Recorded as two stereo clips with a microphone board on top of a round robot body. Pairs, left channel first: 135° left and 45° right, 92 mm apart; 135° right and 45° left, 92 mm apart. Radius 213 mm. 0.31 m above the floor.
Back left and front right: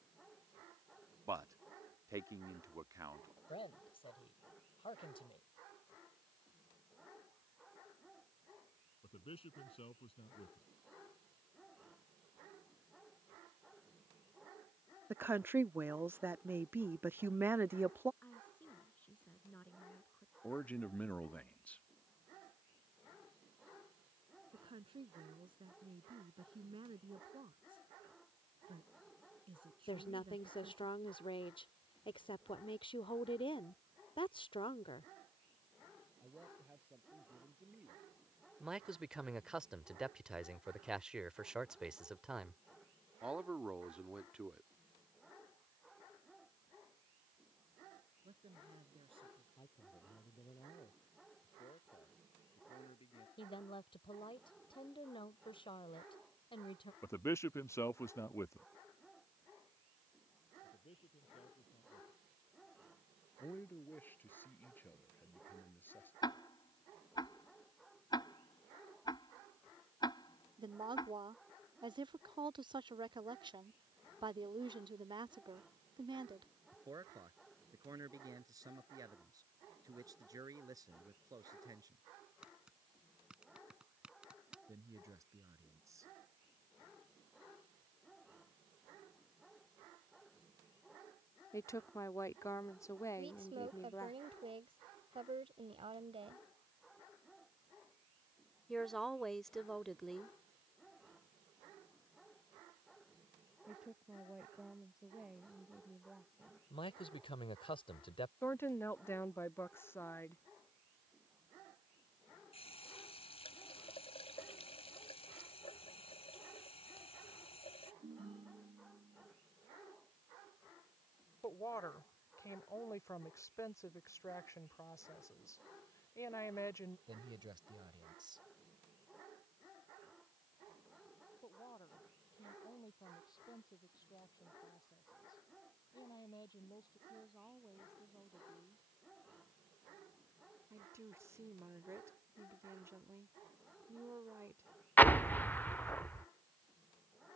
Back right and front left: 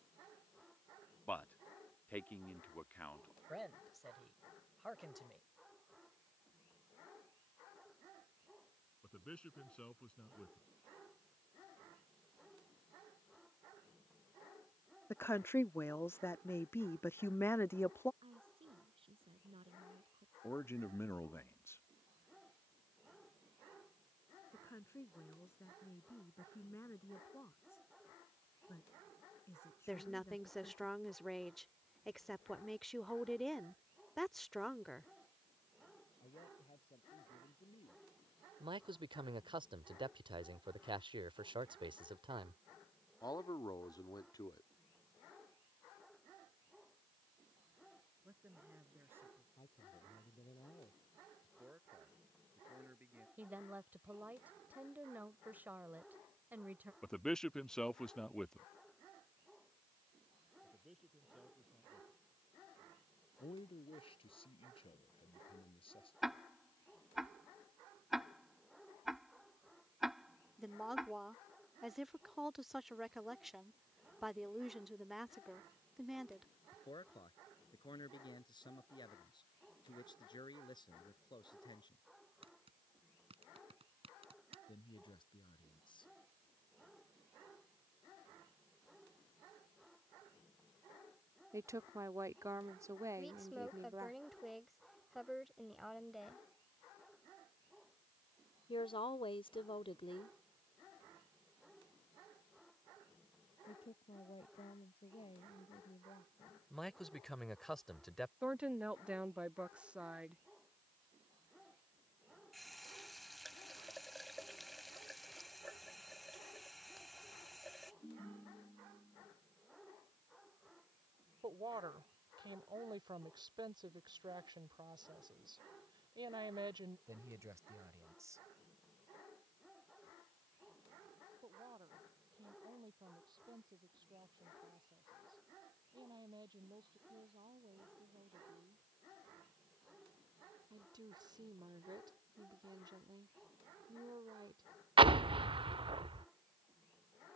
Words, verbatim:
But, taking into account "Friend," said he, "hearken to me." But the bishop himself was not with him. The country wails, that may be, but humanity applauds. "I see," she said, nodding her head quickly. Origin of mineral veins. The country wails, that may be, but humanity applauds. But is it true? There's nothing so strong as rage, except what makes you hold it in. That's stronger. I want to have something given to me. Mike was becoming accustomed to deputizing for the cashier for short spaces of time. Oliver rose and went to it. Let them have their supper. I thought it might have been an hour. Four o'clock. The corner began. He then left a polite, tender note for Charlotte and returned. But the bishop himself was not with them. But the bishop himself was not with them. Only the wish to see each other had become a necessity. The Magua, as if recalled to such a recollection by the allusion to the massacre, demanded. At four o'clock, the coroner began to sum up the evidence, to which the jury listened with close attention. Then he addressed the audience. They took my white garments away Sweet and smoke gave me of black. Burning twigs hovered in the autumn day. Yours always devotedly. They took my white garments away and gave me black ones. Mike was becoming accustomed to depth. Thornton knelt down by Buck's side. But water came only from expensive extraction processes, and I imagine... Then he addressed the audience. But water came only from expensive extraction processes, and I imagine most of yours always devotedly. I do see, Margaret, he began gently. You are right.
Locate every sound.
1.3 s a man speaking: 70° right
3.5 s a man speaking: 135° left
9.0 s a man speaking: 145° left
15.1 s a woman speaking: 90° right
18.2 s a woman speaking: 65° left
20.4 s a man speaking: 165° right
24.5 s a woman speaking: 70° right
29.9 s a woman speaking: 140° left
36.2 s a man speaking: 120° right
38.6 s a man speaking: 35° left
43.2 s a man speaking: 120° right
48.2 s a man speaking: 20° right
49.6 s a man speaking: 175° right
51.4 s a man speaking: 120° left
53.4 s a woman speaking: 115° left
57.0 s a man speaking: 150° left
60.6 s a man speaking: 130° left
63.4 s a man speaking: 155° right
66.2 s ticking: 130° left
70.6 s a woman speaking: 40° right
76.7 s a man speaking: 95° right
82.4 s tapping: 35° left
84.7 s a man speaking: 100° right
91.5 s a woman speaking: 90° left
93.2 s a woman speaking: 45° right
98.7 s a woman speaking: 140° right
103.7 s a woman speaking: 130° right
106.7 s a man speaking: 140° left
108.4 s a woman speaking: 110° left
112.5 s a running tap: 135° left
118.0 s a ringtone: 60° right
121.4 s a woman speaking: 80° left
127.1 s a man speaking: 10° right
131.4 s a woman speaking: 90° left
137.1 s a woman speaking: 45° left
140.7 s a woman speaking: 15° left
145.0 s an explosion: 65° left